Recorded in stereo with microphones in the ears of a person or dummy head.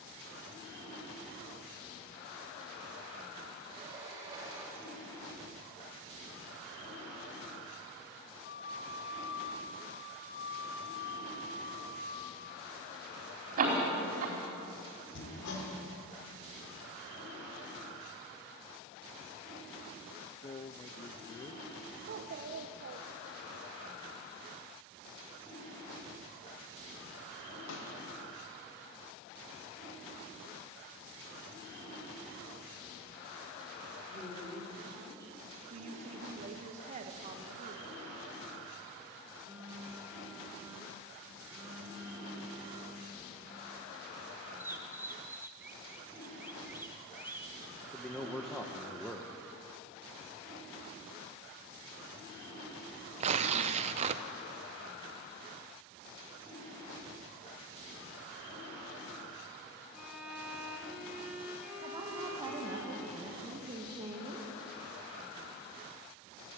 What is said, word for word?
Could be no worse off than we were. Have I not had enough of punishment and shaming?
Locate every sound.
3.6 s a sliding door: 20° right (ahead or behind), 5.5 m
8.4 s a flute: 60° left (ahead or behind), 3.5 m
13.6 s a door slam: 50° right (ahead or behind), 4 m
15.1 s hammering: 80° left, 4.5 m
20.4 s a man speaking: 20° left (ahead or behind), 0.6 m
22.1 s a child speaking: 45° right (ahead or behind), 0.9 m
27.7 s a snare drum: 85° left, 2.5 m
34.1 s a woman speaking: 20° left (ahead or behind), 5 m
35.7 s a woman speaking: 40° right (ahead or behind), 1.9 m
39.3 s a phone buzzing: 10° right (ahead or behind), 2.5 m
44.6 s a bird: 10° right (ahead or behind), 1.0 m
47.8 s a man speaking: 5° left (ahead or behind), 1.6 m
53.2 s tearing paper: 35° right (ahead or behind), 1.0 m
59.9 s a violin: centre (ahead or behind), 3 m
61.8 s a woman speaking: 25° right (ahead or behind), 2.5 m